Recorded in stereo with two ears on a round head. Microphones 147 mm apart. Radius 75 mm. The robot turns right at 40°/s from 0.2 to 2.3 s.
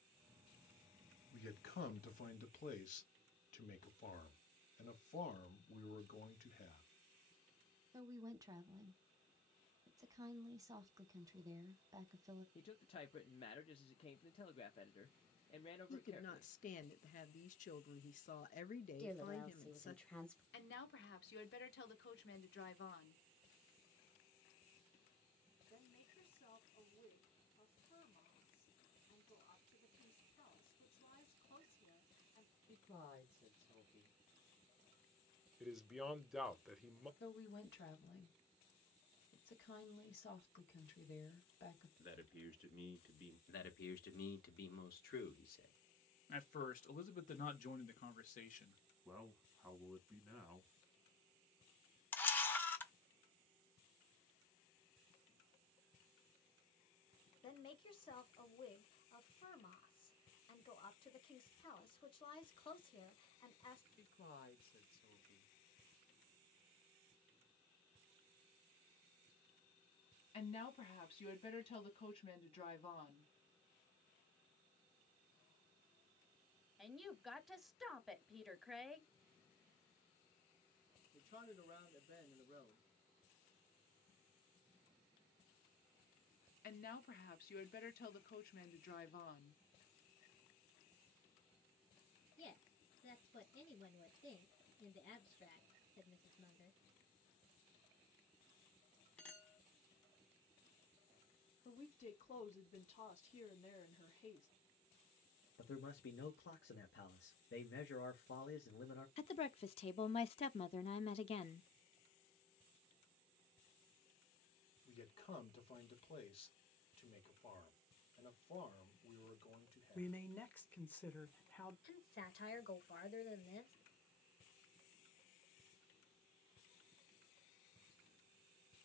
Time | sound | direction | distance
1.3 | a man speaking | 85° left | 1.2 m
7.9 | a woman speaking | 25° right (ahead or behind) | 0.9 m
12.6 | a man speaking | 35° left (ahead or behind) | 0.6 m
15.9 | a woman speaking | 50° left (ahead or behind) | 0.5 m
19.0 | a woman speaking | 5° left (ahead or behind) | 1.1 m
20.5 | a woman speaking | 70° left (ahead or behind) | 1.1 m
25.7 | a woman speaking | 40° left (ahead or behind) | 3 m
32.6 | a man speaking | 20° left (ahead or behind) | 2 m
35.6 | a man speaking | 5° right (ahead or behind) | 0.8 m
37.2 | a woman speaking | 80° left | 2 m
42.0 | a man speaking | 55° left (ahead or behind) | 1.8 m
43.5 | a man speaking | 65° left (ahead or behind) | 1.2 m
46.3 | a man speaking | 55° left (ahead or behind) | 1.0 m
49.0 | a man speaking | 5° left (ahead or behind) | 2 m
52.1 | a camera shutter | 10° left (ahead or behind) | 0.8 m
57.4 | a woman speaking | 35° left (ahead or behind) | 1.3 m
63.9 | a man speaking | 65° left (ahead or behind) | 1.1 m
70.3 | a woman speaking | 35° left (ahead or behind) | 1.7 m
76.8 | a woman speaking | centre (ahead or behind) | 0.7 m
81.1 | a man speaking | 65° left (ahead or behind) | 2 m
86.6 | a woman speaking | 60° left (ahead or behind) | 0.8 m
92.4 | a woman speaking | 60° left (ahead or behind) | 2 m
99.2 | a clink | 5° left (ahead or behind) | 1.2 m
101.7 | a woman speaking | 45° left (ahead or behind) | 2.5 m
105.6 | a man speaking | 75° left (ahead or behind) | 1.0 m
109.2 | a woman speaking | 35° left (ahead or behind) | 0.5 m
114.8 | a man speaking | 35° left (ahead or behind) | 1.4 m
120.0 | a man speaking | 10° left (ahead or behind) | 0.9 m
121.8 | a woman speaking | 60° left (ahead or behind) | 1.2 m